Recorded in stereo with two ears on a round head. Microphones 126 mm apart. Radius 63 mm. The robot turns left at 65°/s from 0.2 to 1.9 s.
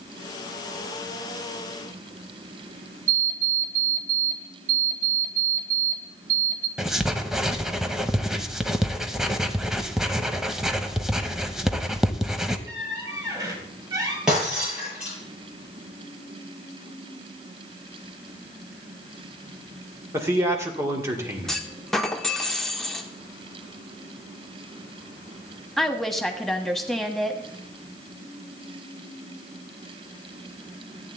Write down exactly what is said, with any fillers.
A theatrical entertainer. I wish I could understand it.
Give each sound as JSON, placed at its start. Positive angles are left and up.
{"t": 3.1, "sound": "an alarm clock", "side_deg": -50, "distance_m": 1.8}
{"t": 6.8, "sound": "writing", "side_deg": -5, "distance_m": 0.8}
{"t": 12.7, "sound": "a squeak", "side_deg": -25, "distance_m": 2.0}
{"t": 14.3, "sound": "breaking glass", "side_deg": -5, "distance_m": 7.5}
{"t": 20.1, "sound": "a man speaking", "side_deg": -20, "distance_m": 1.7}
{"t": 21.5, "sound": "a clunk", "side_deg": 5, "distance_m": 0.8}
{"t": 25.8, "sound": "a woman speaking", "side_deg": 0, "distance_m": 1.3}